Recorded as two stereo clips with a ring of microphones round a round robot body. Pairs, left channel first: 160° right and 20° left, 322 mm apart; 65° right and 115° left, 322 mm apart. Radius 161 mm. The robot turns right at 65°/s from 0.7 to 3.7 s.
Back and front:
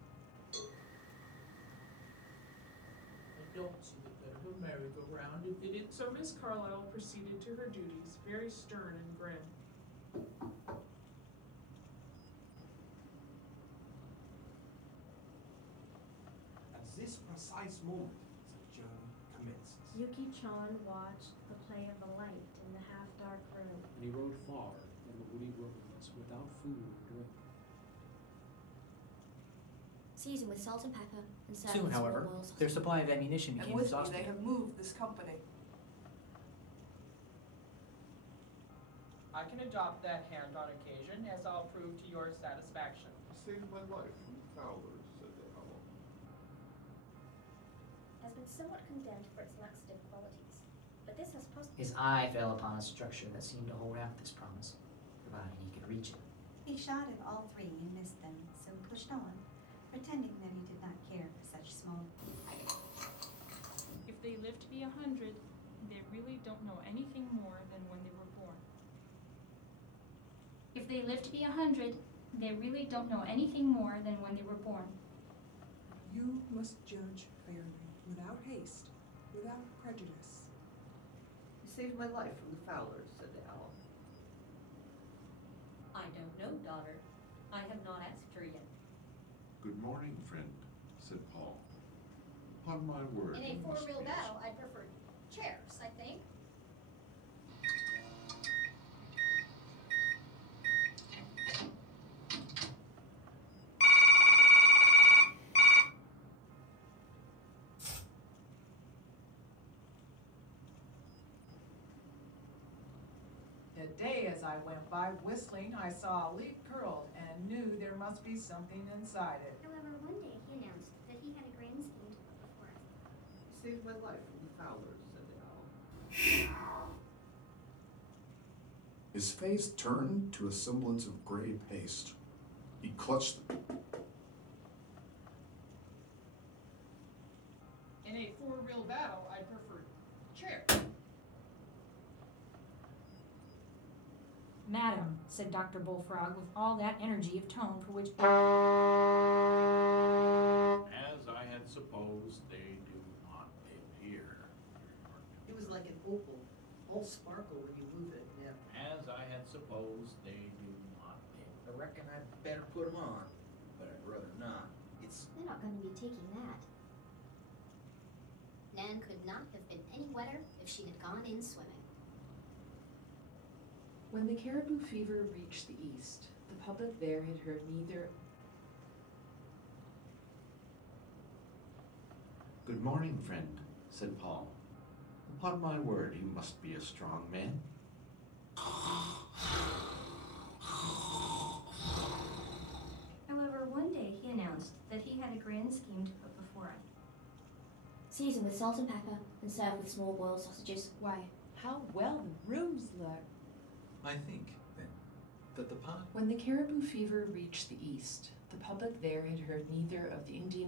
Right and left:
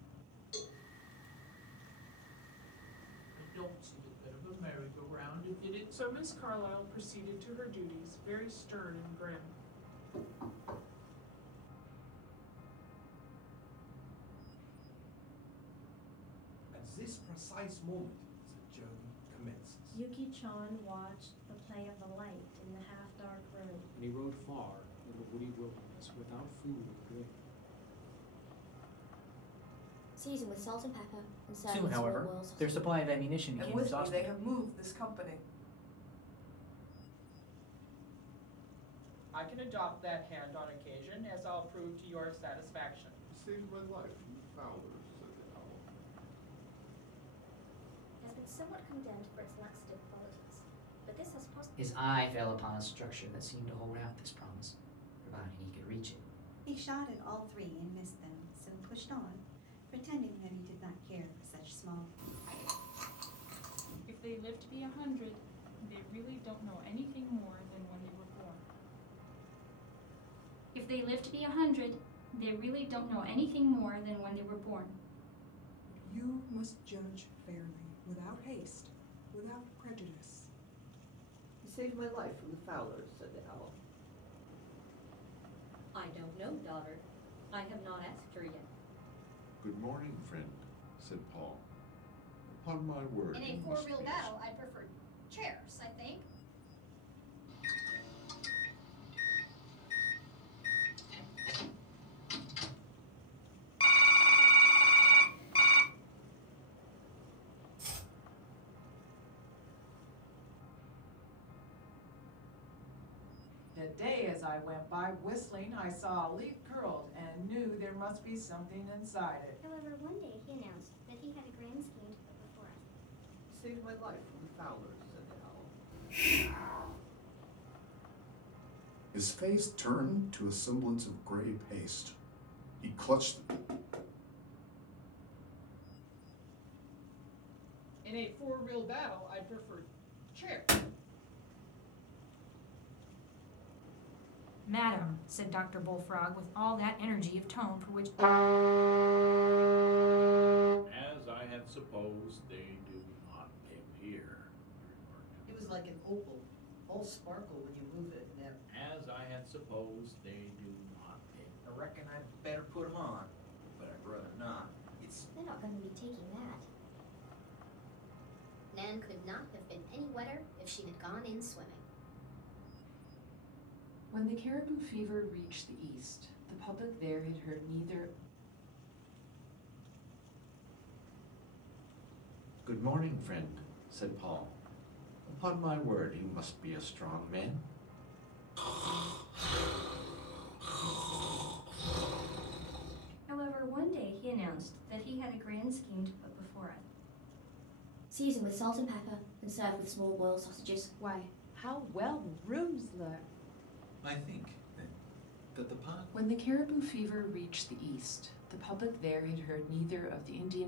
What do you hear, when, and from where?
0.5 s a cowbell: 50° right, 2 m; by 0.8 s 45° right, 2 m
3.4 s a woman speaking: 120° left, 1.6 m; by 5.8 s 140° left, 1.6 m
5.9 s a woman speaking: 155° left, 1.9 m
10.1 s knocking: 135° left, 2.5 m
16.7 s a man speaking: 125° right, 1.0 m
19.9 s a woman speaking: 155° right, 0.8 m
23.9 s a man speaking: 90° right, 1.1 m
30.2 s a woman speaking: 5° left, 0.6 m
31.7 s a man speaking: 160° right, 0.8 m
33.6 s a woman speaking: 20° left, 0.8 m
39.3 s a woman speaking: 165° left, 1.9 m
43.3 s a man speaking: 115° left, 0.7 m
48.2 s a woman speaking: 130° left, 2.5 m
51.8 s a man speaking: 170° left, 2.5 m
56.7 s a woman speaking: 175° left, 1.6 m
62.2 s chewing: 155° left, 0.9 m
64.1 s a woman speaking: 145° right, 0.8 m
70.8 s a woman speaking: 160° left, 1.0 m
75.9 s a woman speaking: 110° right, 0.8 m
81.6 s a man speaking: 170° right, 1.1 m
85.9 s a woman speaking: 175° right, 1.1 m
89.6 s a man speaking: 115° right, 0.7 m
93.3 s a woman speaking: 125° left, 1.0 m
97.5 s a microwave: straight ahead, 0.6 m
103.8 s typing on a keyboard: 120° right, 0.5 m
107.8 s chopping: 130° left, 2 m
113.8 s a woman speaking: 165° left, 1.8 m
119.6 s a woman speaking: 120° right, 1.1 m
123.5 s a man speaking: 155° left, 1.5 m
125.9 s a hiss: 120° right, 1.6 m
129.1 s a man speaking: 140° left, 1.4 m
133.5 s knocking: 125° left, 0.8 m
138.0 s a woman speaking: 120° right, 0.9 m
140.7 s a door slam: 150° left, 1.8 m
144.7 s a woman speaking: 85° right, 0.6 m
148.2 s a trumpet: 175° left, 1.0 m
150.9 s a man speaking: 175° right, 1.1 m
155.5 s a man speaking: 150° left, 1.8 m
158.7 s a man speaking: 80° left, 1.2 m
161.7 s a man speaking: 135° left, 2 m
165.3 s a woman speaking: 125° left, 2.5 m
168.7 s a woman speaking: 165° left, 1.9 m
174.1 s a woman speaking: 120° left, 2 m
182.7 s a man speaking: 140° left, 1.0 m
188.6 s snoring: 155° left, 1.7 m
193.3 s a woman speaking: 170° left, 2 m
198.1 s a woman speaking: 140° left, 0.7 m
201.0 s a woman speaking: 145° right, 0.5 m
204.0 s a man speaking: 130° left, 0.8 m
206.1 s a woman speaking: 40° right, 0.8 m